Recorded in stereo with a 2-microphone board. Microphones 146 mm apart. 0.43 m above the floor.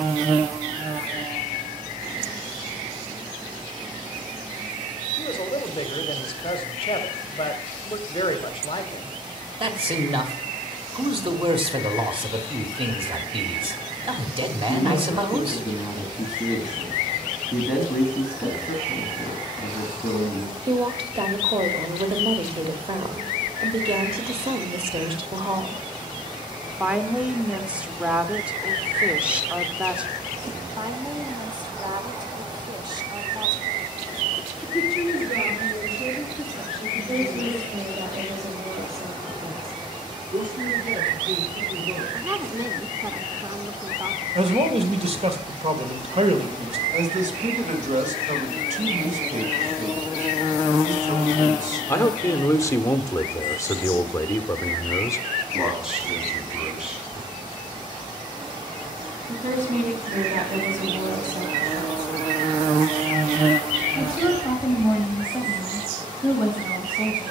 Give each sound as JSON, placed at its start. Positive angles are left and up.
{"t": 5.2, "sound": "a man speaking", "side_deg": 35, "distance_m": 1.2}
{"t": 9.6, "sound": "a man speaking", "side_deg": -40, "distance_m": 1.5}
{"t": 14.7, "sound": "a man speaking", "side_deg": -5, "distance_m": 3.0}
{"t": 20.7, "sound": "a woman speaking", "side_deg": -40, "distance_m": 1.3}
{"t": 26.8, "sound": "a woman speaking", "side_deg": -10, "distance_m": 0.7}
{"t": 30.8, "sound": "a woman speaking", "side_deg": -30, "distance_m": 1.1}
{"t": 34.6, "sound": "a woman speaking", "side_deg": 0, "distance_m": 7.0}
{"t": 36.9, "sound": "a woman speaking", "side_deg": -55, "distance_m": 8.0}
{"t": 40.3, "sound": "a man speaking", "side_deg": -60, "distance_m": 7.5}
{"t": 42.1, "sound": "a woman speaking", "side_deg": -20, "distance_m": 0.8}
{"t": 44.4, "sound": "a man speaking", "side_deg": -50, "distance_m": 1.7}
{"t": 46.9, "sound": "a man speaking", "side_deg": -60, "distance_m": 1.9}
{"t": 51.9, "sound": "a man speaking", "side_deg": 20, "distance_m": 0.8}
{"t": 55.5, "sound": "a man speaking", "side_deg": -5, "distance_m": 3.5}
{"t": 59.3, "sound": "a woman speaking", "side_deg": -65, "distance_m": 3.5}
{"t": 64.0, "sound": "a woman speaking", "side_deg": -10, "distance_m": 2.5}